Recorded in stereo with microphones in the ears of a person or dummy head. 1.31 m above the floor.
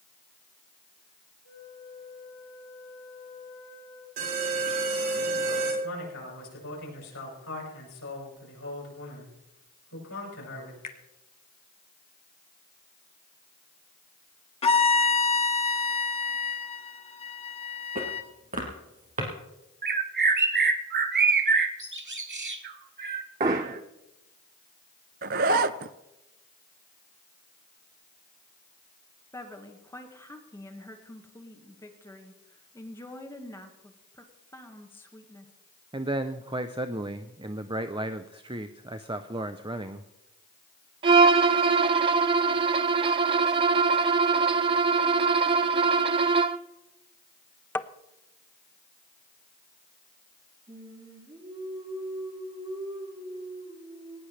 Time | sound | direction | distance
1.4 | a flute | 90° left | 4.5 m
4.2 | an alarm | 50° right (ahead or behind) | 5.5 m
5.8 | a man speaking | 80° left | 6.5 m
10.8 | a finger snap | 40° left (ahead or behind) | 1.9 m
14.6 | a violin | 30° left (ahead or behind) | 1.1 m
17.9 | footsteps | 45° right (ahead or behind) | 2.5 m
19.8 | a bird | 50° right (ahead or behind) | 1.0 m
23.4 | hammering | 25° right (ahead or behind) | 1.0 m
25.2 | a zipper | 50° right (ahead or behind) | 0.6 m
29.3 | a woman speaking | 10° left (ahead or behind) | 1.7 m
35.9 | a man speaking | 20° right (ahead or behind) | 0.7 m
41.0 | a violin | 35° right (ahead or behind) | 0.6 m
47.8 | tapping | 5° left (ahead or behind) | 0.7 m
50.7 | singing | 20° right (ahead or behind) | 9.5 m